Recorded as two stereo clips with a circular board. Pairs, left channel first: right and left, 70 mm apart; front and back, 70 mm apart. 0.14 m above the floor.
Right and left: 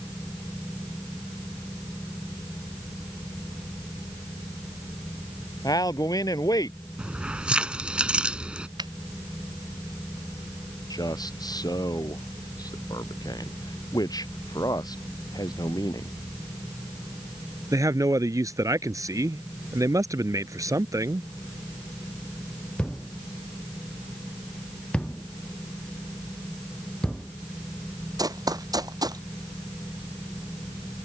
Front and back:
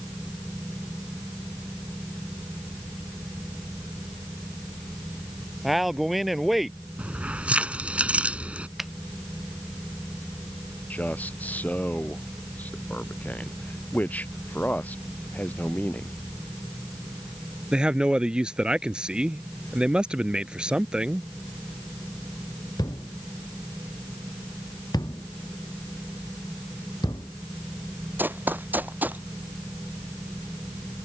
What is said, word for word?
I'll go in and wait. Just so, said Barbicane, which, for us, has no meaning. They have no other use that I can see, and they must have been made for something.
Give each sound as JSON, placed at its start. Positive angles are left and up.
{"t": 5.6, "sound": "a man speaking", "azimuth_deg": -90}
{"t": 7.0, "sound": "keys jangling", "azimuth_deg": 145}
{"t": 8.8, "sound": "a finger snap", "azimuth_deg": 95}
{"t": 10.9, "sound": "a man speaking", "azimuth_deg": -65}
{"t": 17.7, "sound": "a man speaking", "azimuth_deg": 105}
{"t": 22.8, "sound": "a thud", "azimuth_deg": -15}
{"t": 28.2, "sound": "running footsteps", "azimuth_deg": 120}